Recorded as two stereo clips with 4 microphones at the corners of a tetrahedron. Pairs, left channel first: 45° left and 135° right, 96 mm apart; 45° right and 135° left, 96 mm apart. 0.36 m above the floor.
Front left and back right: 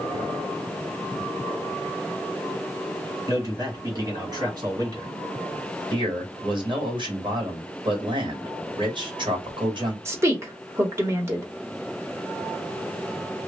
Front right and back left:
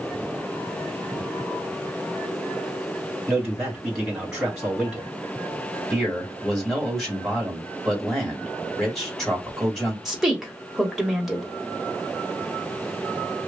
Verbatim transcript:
No do that be digging out traps all winter. Here was no ocean bottom, but land, rich tropical jungle. Speak, Hope demanded.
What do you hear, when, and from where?
3.3 s a man speaking: 145° right, 1.9 m
5.9 s a man speaking: 130° right, 1.6 m
10.1 s a woman speaking: 140° right, 1.0 m